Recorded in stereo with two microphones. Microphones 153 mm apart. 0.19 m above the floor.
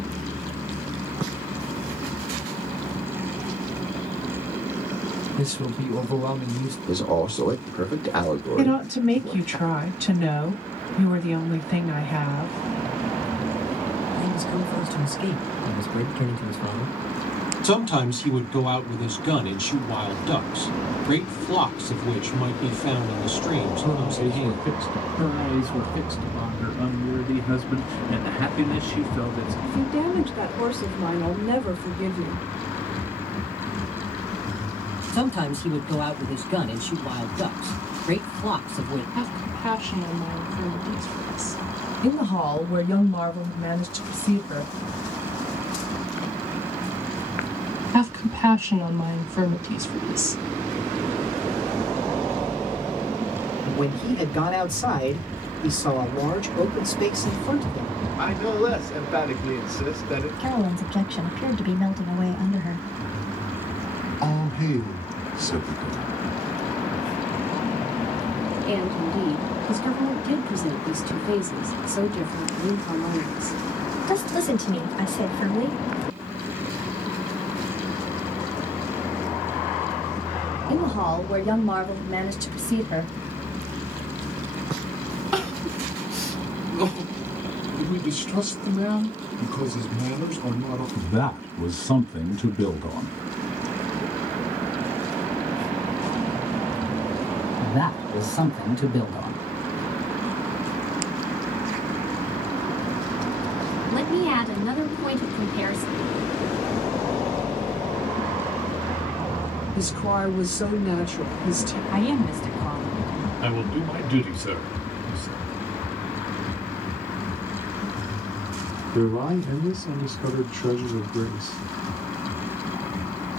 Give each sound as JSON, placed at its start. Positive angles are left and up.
{"t": 5.4, "sound": "a man speaking", "side_deg": -5, "distance_m": 1.0}
{"t": 6.9, "sound": "a man speaking", "side_deg": 25, "distance_m": 1.3}
{"t": 8.6, "sound": "a woman speaking", "side_deg": 15, "distance_m": 1.1}
{"t": 14.1, "sound": "a man speaking", "side_deg": 35, "distance_m": 2.0}
{"t": 17.6, "sound": "a man speaking", "side_deg": 35, "distance_m": 1.2}
{"t": 23.8, "sound": "a man speaking", "side_deg": 5, "distance_m": 1.2}
{"t": 25.2, "sound": "a man speaking", "side_deg": -10, "distance_m": 1.7}
{"t": 29.6, "sound": "a woman speaking", "side_deg": 35, "distance_m": 1.9}
{"t": 35.1, "sound": "a man speaking", "side_deg": 15, "distance_m": 1.1}
{"t": 39.1, "sound": "a woman speaking", "side_deg": 0, "distance_m": 1.9}
{"t": 42.0, "sound": "a woman speaking", "side_deg": 25, "distance_m": 1.7}
{"t": 47.9, "sound": "a woman speaking", "side_deg": -15, "distance_m": 1.1}
{"t": 53.6, "sound": "a man speaking", "side_deg": 30, "distance_m": 1.5}
{"t": 58.2, "sound": "a man speaking", "side_deg": 5, "distance_m": 1.8}
{"t": 60.4, "sound": "a woman speaking", "side_deg": -5, "distance_m": 1.0}
{"t": 64.2, "sound": "a man speaking", "side_deg": 25, "distance_m": 1.2}
{"t": 68.7, "sound": "a woman speaking", "side_deg": 10, "distance_m": 1.5}
{"t": 74.1, "sound": "a woman speaking", "side_deg": 30, "distance_m": 1.4}
{"t": 80.7, "sound": "a woman speaking", "side_deg": 25, "distance_m": 1.1}
{"t": 85.3, "sound": "crying", "side_deg": 0, "distance_m": 2.0}
{"t": 87.8, "sound": "a man speaking", "side_deg": -5, "distance_m": 1.3}
{"t": 91.0, "sound": "a man speaking", "side_deg": 20, "distance_m": 1.1}
{"t": 97.6, "sound": "a man speaking", "side_deg": 25, "distance_m": 1.2}
{"t": 103.9, "sound": "a woman speaking", "side_deg": 30, "distance_m": 1.7}
{"t": 109.8, "sound": "a woman speaking", "side_deg": 35, "distance_m": 1.7}
{"t": 111.9, "sound": "a woman speaking", "side_deg": 0, "distance_m": 1.1}
{"t": 113.4, "sound": "a man speaking", "side_deg": -10, "distance_m": 1.3}
{"t": 118.9, "sound": "a man speaking", "side_deg": 10, "distance_m": 1.3}